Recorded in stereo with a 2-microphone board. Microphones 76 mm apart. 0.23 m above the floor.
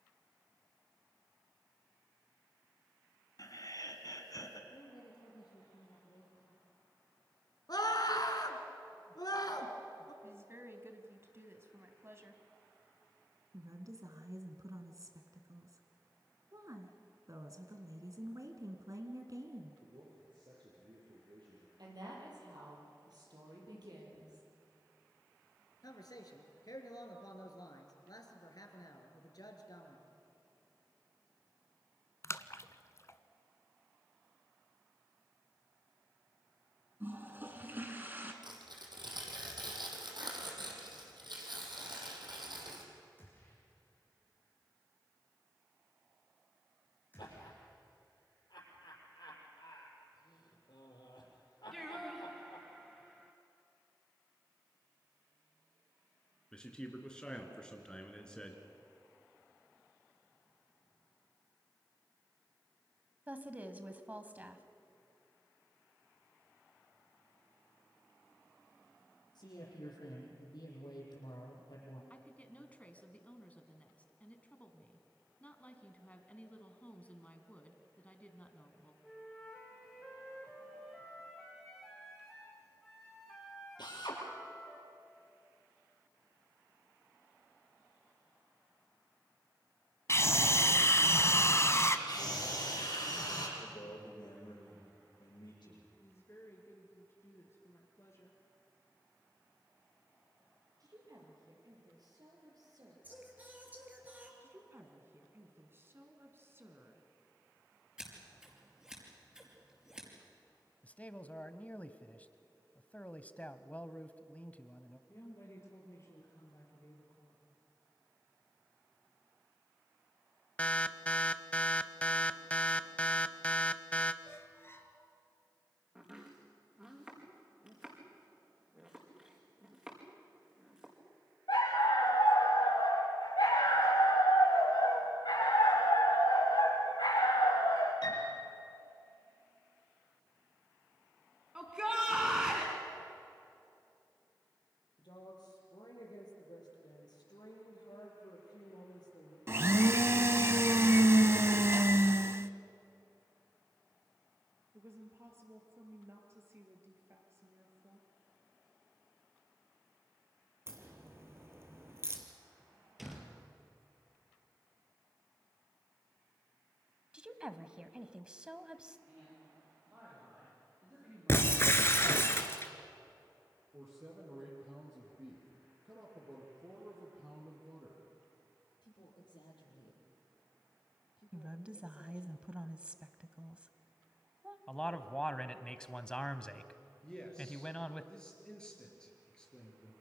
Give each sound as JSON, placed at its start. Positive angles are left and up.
{"t": 3.4, "sound": "laughter", "side_deg": 55, "distance_m": 2.5}
{"t": 4.7, "sound": "a woman speaking", "side_deg": 60, "distance_m": 4.0}
{"t": 7.7, "sound": "a scream", "side_deg": 60, "distance_m": 3.0}
{"t": 10.2, "sound": "a woman speaking", "side_deg": -35, "distance_m": 1.8}
{"t": 13.5, "sound": "a woman speaking", "side_deg": -50, "distance_m": 2.0}
{"t": 19.8, "sound": "a man speaking", "side_deg": -80, "distance_m": 6.5}
{"t": 21.8, "sound": "a woman speaking", "side_deg": -65, "distance_m": 7.5}
{"t": 25.8, "sound": "a man speaking", "side_deg": 60, "distance_m": 3.5}
{"t": 32.2, "sound": "a splash", "side_deg": 40, "distance_m": 0.8}
{"t": 37.0, "sound": "a toilet flushing", "side_deg": -25, "distance_m": 2.5}
{"t": 38.4, "sound": "tearing paper", "side_deg": -70, "distance_m": 4.0}
{"t": 43.2, "sound": "a gunshot", "side_deg": 25, "distance_m": 10.0}
{"t": 47.2, "sound": "laughter", "side_deg": 70, "distance_m": 6.5}
{"t": 51.7, "sound": "singing", "side_deg": 0, "distance_m": 4.5}
{"t": 56.5, "sound": "a man speaking", "side_deg": 10, "distance_m": 3.5}
{"t": 63.3, "sound": "a woman speaking", "side_deg": -20, "distance_m": 1.4}
{"t": 69.3, "sound": "a man speaking", "side_deg": 65, "distance_m": 7.5}
{"t": 72.1, "sound": "a woman speaking", "side_deg": 20, "distance_m": 2.0}
{"t": 79.0, "sound": "a flute", "side_deg": 0, "distance_m": 5.5}
{"t": 83.8, "sound": "a drill", "side_deg": 75, "distance_m": 6.0}
{"t": 90.1, "sound": "a scream", "side_deg": 40, "distance_m": 1.8}
{"t": 92.1, "sound": "a scream", "side_deg": 65, "distance_m": 8.0}
{"t": 93.6, "sound": "a man speaking", "side_deg": 80, "distance_m": 9.0}
{"t": 96.0, "sound": "a woman speaking", "side_deg": 40, "distance_m": 3.0}
{"t": 100.8, "sound": "a woman speaking", "side_deg": -55, "distance_m": 6.0}
{"t": 103.0, "sound": "singing", "side_deg": -20, "distance_m": 3.0}
{"t": 104.4, "sound": "a woman speaking", "side_deg": -30, "distance_m": 3.0}
{"t": 108.0, "sound": "scissors", "side_deg": -10, "distance_m": 5.5}
{"t": 110.8, "sound": "a man speaking", "side_deg": 20, "distance_m": 1.0}
{"t": 115.1, "sound": "a woman speaking", "side_deg": 35, "distance_m": 5.5}
{"t": 120.6, "sound": "an alarm", "side_deg": 20, "distance_m": 0.8}
{"t": 124.2, "sound": "a squeak", "side_deg": 30, "distance_m": 1.6}
{"t": 126.0, "sound": "chopping", "side_deg": -15, "distance_m": 5.0}
{"t": 131.5, "sound": "a dog barking", "side_deg": 85, "distance_m": 6.5}
{"t": 138.0, "sound": "a piano", "side_deg": 65, "distance_m": 7.5}
{"t": 141.6, "sound": "a shout", "side_deg": -10, "distance_m": 2.5}
{"t": 145.0, "sound": "a woman speaking", "side_deg": 65, "distance_m": 6.0}
{"t": 149.5, "sound": "a blender", "side_deg": -35, "distance_m": 0.7}
{"t": 154.7, "sound": "a woman speaking", "side_deg": -35, "distance_m": 4.0}
{"t": 160.7, "sound": "a crack", "side_deg": -35, "distance_m": 2.5}
{"t": 163.0, "sound": "a door slam", "side_deg": -5, "distance_m": 4.0}
{"t": 167.1, "sound": "a woman speaking", "side_deg": -10, "distance_m": 1.1}
{"t": 169.1, "sound": "a man speaking", "side_deg": -25, "distance_m": 8.5}
{"t": 171.3, "sound": "breaking glass", "side_deg": 35, "distance_m": 1.8}
{"t": 173.7, "sound": "a man speaking", "side_deg": -35, "distance_m": 5.0}
{"t": 178.8, "sound": "a woman speaking", "side_deg": 80, "distance_m": 6.0}
{"t": 181.3, "sound": "a woman speaking", "side_deg": -15, "distance_m": 1.0}
{"t": 184.7, "sound": "a man speaking", "side_deg": 10, "distance_m": 1.0}
{"t": 187.0, "sound": "a man speaking", "side_deg": 10, "distance_m": 4.5}